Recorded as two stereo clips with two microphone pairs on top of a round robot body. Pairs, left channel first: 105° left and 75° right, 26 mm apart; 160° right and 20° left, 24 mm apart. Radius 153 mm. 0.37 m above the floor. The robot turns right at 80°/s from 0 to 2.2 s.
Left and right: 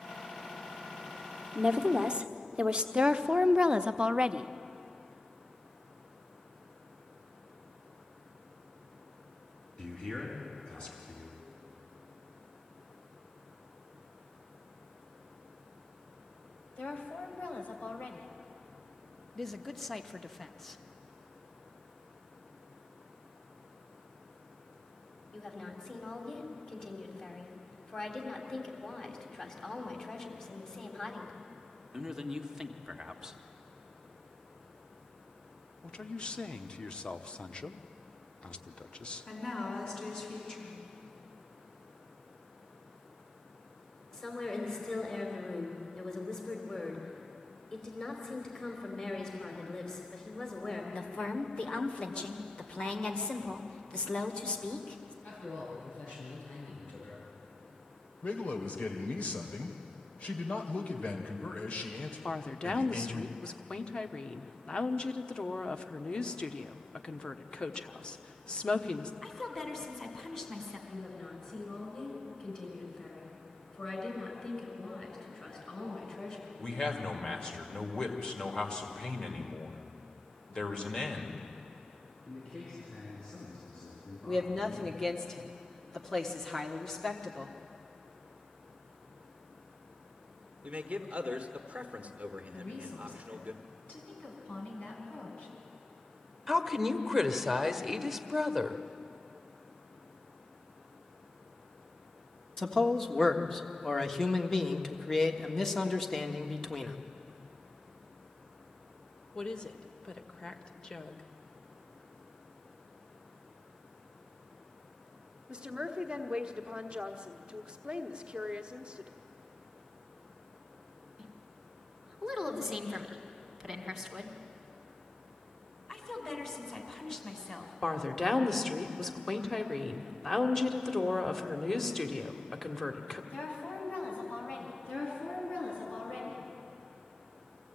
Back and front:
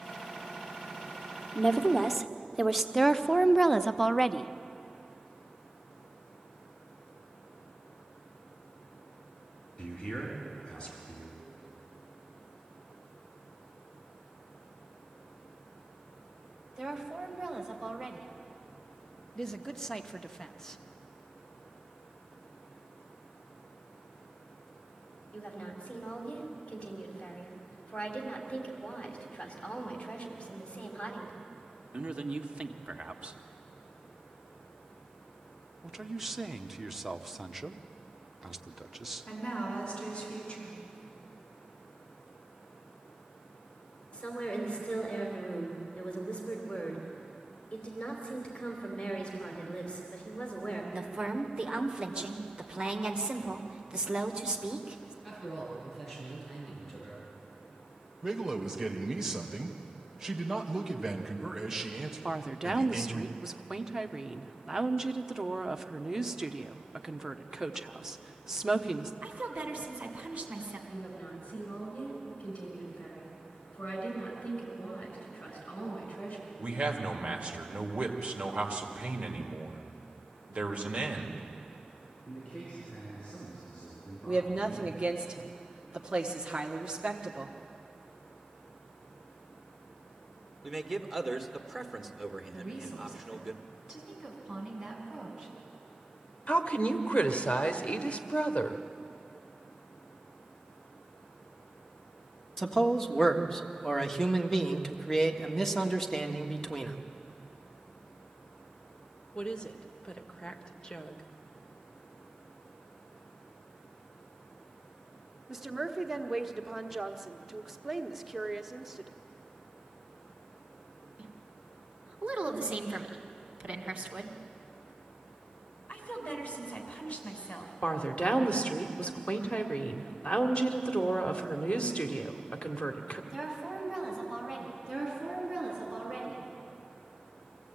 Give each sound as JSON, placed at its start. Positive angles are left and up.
{"t": 1.6, "sound": "a woman speaking", "azimuth_deg": -125, "distance_m": 1.3}
{"t": 2.9, "sound": "a woman speaking", "azimuth_deg": -95, "distance_m": 0.9}
{"t": 9.8, "sound": "a man speaking", "azimuth_deg": 150, "distance_m": 5.5}
{"t": 16.8, "sound": "a woman speaking", "azimuth_deg": 90, "distance_m": 2.5}
{"t": 19.4, "sound": "a man speaking", "azimuth_deg": 180, "distance_m": 1.2}
{"t": 25.3, "sound": "a woman speaking", "azimuth_deg": 165, "distance_m": 3.5}
{"t": 31.9, "sound": "a man speaking", "azimuth_deg": -5, "distance_m": 1.5}
{"t": 35.8, "sound": "a man speaking", "azimuth_deg": 110, "distance_m": 1.1}
{"t": 39.3, "sound": "a woman speaking", "azimuth_deg": 155, "distance_m": 5.5}
{"t": 44.1, "sound": "a woman speaking", "azimuth_deg": 175, "distance_m": 3.0}
{"t": 50.9, "sound": "a woman speaking", "azimuth_deg": 75, "distance_m": 2.0}
{"t": 55.2, "sound": "a man speaking", "azimuth_deg": 115, "distance_m": 7.0}
{"t": 58.2, "sound": "a man speaking", "azimuth_deg": 95, "distance_m": 2.5}
{"t": 62.2, "sound": "a woman speaking", "azimuth_deg": 100, "distance_m": 1.2}
{"t": 69.2, "sound": "a woman speaking", "azimuth_deg": 35, "distance_m": 2.5}
{"t": 70.9, "sound": "a woman speaking", "azimuth_deg": 165, "distance_m": 6.5}
{"t": 76.6, "sound": "a man speaking", "azimuth_deg": 60, "distance_m": 2.5}
{"t": 82.2, "sound": "a man speaking", "azimuth_deg": 150, "distance_m": 5.5}
{"t": 84.3, "sound": "a woman speaking", "azimuth_deg": 55, "distance_m": 1.5}
{"t": 90.6, "sound": "a man speaking", "azimuth_deg": -60, "distance_m": 1.3}
{"t": 92.5, "sound": "a woman speaking", "azimuth_deg": 95, "distance_m": 4.5}
{"t": 96.5, "sound": "a woman speaking", "azimuth_deg": -155, "distance_m": 1.5}
{"t": 102.6, "sound": "a man speaking", "azimuth_deg": 160, "distance_m": 1.6}
{"t": 109.3, "sound": "a woman speaking", "azimuth_deg": 160, "distance_m": 1.6}
{"t": 115.5, "sound": "a woman speaking", "azimuth_deg": -65, "distance_m": 1.4}
{"t": 121.2, "sound": "a woman speaking", "azimuth_deg": 15, "distance_m": 2.0}
{"t": 125.9, "sound": "a woman speaking", "azimuth_deg": 175, "distance_m": 3.5}
{"t": 127.8, "sound": "a woman speaking", "azimuth_deg": -175, "distance_m": 2.0}
{"t": 133.3, "sound": "a woman speaking", "azimuth_deg": 110, "distance_m": 4.5}
{"t": 134.9, "sound": "a woman speaking", "azimuth_deg": 85, "distance_m": 6.0}